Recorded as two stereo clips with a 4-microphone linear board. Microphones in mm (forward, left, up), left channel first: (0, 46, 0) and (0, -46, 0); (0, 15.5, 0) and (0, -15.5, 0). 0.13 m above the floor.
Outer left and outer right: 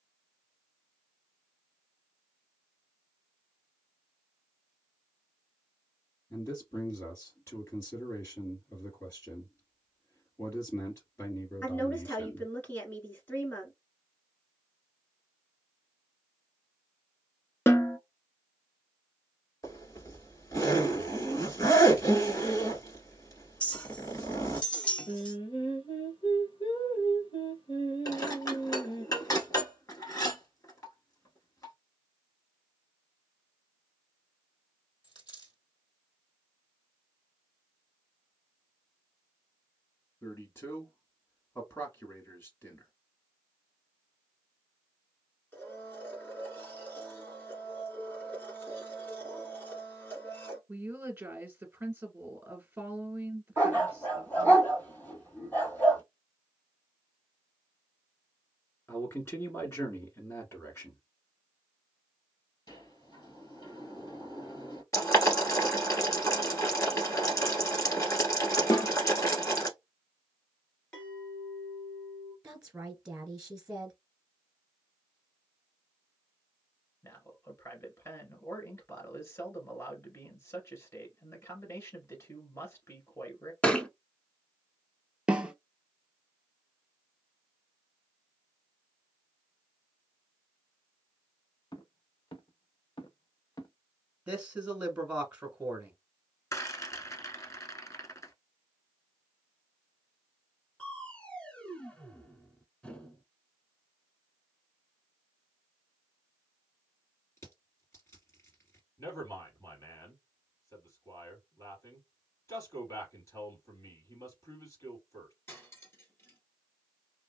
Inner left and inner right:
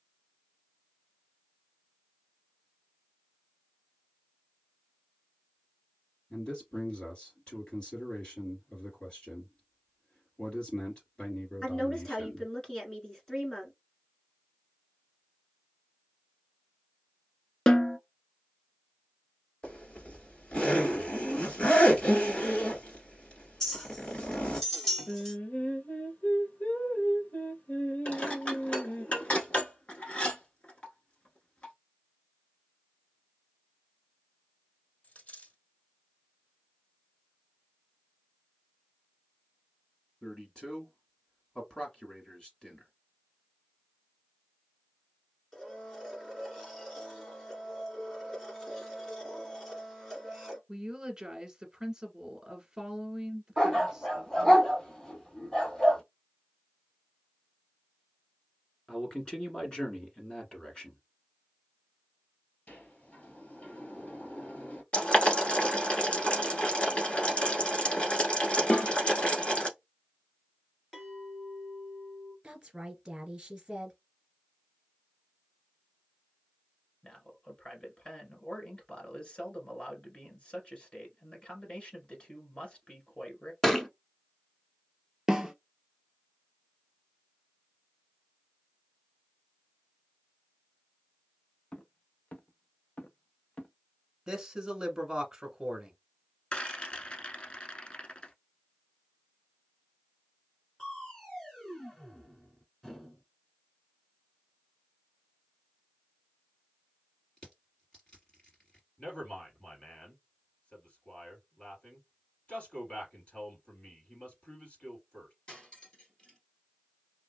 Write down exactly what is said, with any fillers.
And this brings us to a consideration of the question, what is meant by Negro domination? I've noticed how you've been looking at me these three months. thirty-two. A procurator's dinner. We eulogize the principle of following the paths of Allah. I will continue my journey in that direction. That's right, Daddy, she said. Now, a private pen or ink bottle is seldom allowed to be in such a state, and the combination of the two must be quite rare. This is a LibriVox recording. Never mind, my man, said the squire, laughing. Just go back and tell him from me he must prove his skill first.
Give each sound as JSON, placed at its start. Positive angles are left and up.
{"t": 6.3, "sound": "a man speaking", "side_deg": 35, "distance_m": 2.0}
{"t": 11.6, "sound": "a woman speaking", "side_deg": 25, "distance_m": 1.4}
{"t": 17.7, "sound": "a snare drum", "side_deg": 30, "distance_m": 0.5}
{"t": 19.6, "sound": "a zipper", "side_deg": 45, "distance_m": 1.9}
{"t": 23.6, "sound": "a clink", "side_deg": 15, "distance_m": 1.1}
{"t": 25.1, "sound": "singing", "side_deg": 70, "distance_m": 1.4}
{"t": 28.1, "sound": "dishes clattering", "side_deg": 45, "distance_m": 1.0}
{"t": 35.0, "sound": "a dropped coin", "side_deg": 55, "distance_m": 2.0}
{"t": 40.2, "sound": "a man speaking", "side_deg": 30, "distance_m": 1.9}
{"t": 45.5, "sound": "a blender", "side_deg": 25, "distance_m": 1.6}
{"t": 50.7, "sound": "a woman speaking", "side_deg": -20, "distance_m": 1.4}
{"t": 53.6, "sound": "a dog barking", "side_deg": 20, "distance_m": 1.3}
{"t": 58.9, "sound": "a man speaking", "side_deg": 30, "distance_m": 1.4}
{"t": 62.7, "sound": "a sliding door", "side_deg": 60, "distance_m": 2.0}
{"t": 64.9, "sound": "boiling", "side_deg": 40, "distance_m": 1.2}
{"t": 68.7, "sound": "a snare drum", "side_deg": 50, "distance_m": 1.2}
{"t": 70.9, "sound": "a clink", "side_deg": 15, "distance_m": 1.7}
{"t": 72.4, "sound": "a woman speaking", "side_deg": -15, "distance_m": 1.2}
{"t": 77.0, "sound": "a man speaking", "side_deg": 40, "distance_m": 1.3}
{"t": 83.6, "sound": "a thud", "side_deg": 15, "distance_m": 0.6}
{"t": 85.3, "sound": "a snare drum", "side_deg": -10, "distance_m": 0.6}
{"t": 91.7, "sound": "footsteps", "side_deg": 55, "distance_m": 1.1}
{"t": 94.3, "sound": "a man speaking", "side_deg": -15, "distance_m": 1.1}
{"t": 96.5, "sound": "a rattle", "side_deg": 40, "distance_m": 0.6}
{"t": 100.8, "sound": "crushing", "side_deg": 15, "distance_m": 0.9}
{"t": 107.4, "sound": "crushing", "side_deg": 35, "distance_m": 2.0}
{"t": 109.0, "sound": "a man speaking", "side_deg": 40, "distance_m": 2.5}
{"t": 115.5, "sound": "cutlery clinking", "side_deg": 30, "distance_m": 1.7}